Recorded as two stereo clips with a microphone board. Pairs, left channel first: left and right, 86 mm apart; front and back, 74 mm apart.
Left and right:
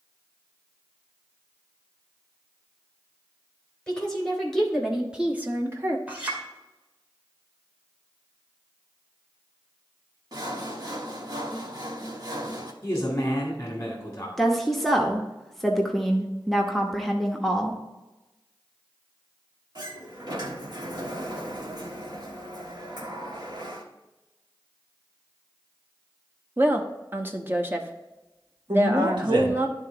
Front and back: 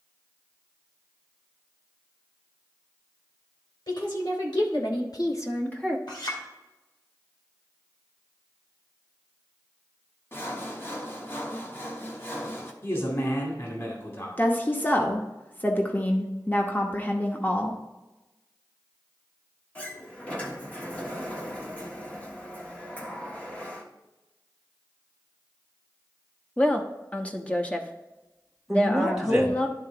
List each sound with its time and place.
3.9 s a woman speaking: 10° left, 3 m; by 6.0 s 80° right, 1.1 m
6.1 s a clink: 15° right, 2 m
10.3 s sawing: 55° right, 1.1 m
12.8 s a man speaking: 30° left, 1.9 m
14.4 s a woman speaking: 5° left, 0.9 m
19.8 s a sliding door: 70° right, 1.3 m
26.6 s a woman speaking: 55° right, 0.9 m
28.7 s a man speaking: 95° right, 1.5 m